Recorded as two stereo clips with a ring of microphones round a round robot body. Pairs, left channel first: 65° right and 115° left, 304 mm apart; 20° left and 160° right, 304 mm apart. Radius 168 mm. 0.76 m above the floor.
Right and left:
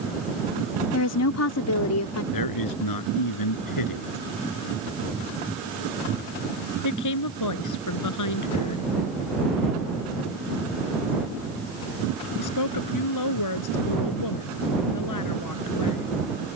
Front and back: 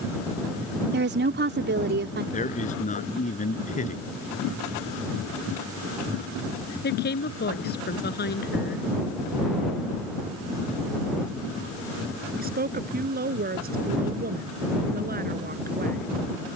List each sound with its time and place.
0.9 s a woman speaking: 100° right
2.3 s a man speaking: 45° right
6.8 s a woman speaking: 35° right
12.4 s a woman speaking: 95° right